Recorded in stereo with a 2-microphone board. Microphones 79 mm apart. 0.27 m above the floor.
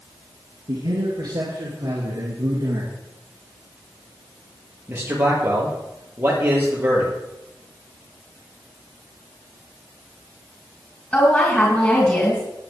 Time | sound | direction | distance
0.7 | a man speaking | 75° right (ahead or behind) | 4.5 m
4.9 | a man speaking | 30° right (ahead or behind) | 5 m
11.1 | a woman speaking | 20° left (ahead or behind) | 3.5 m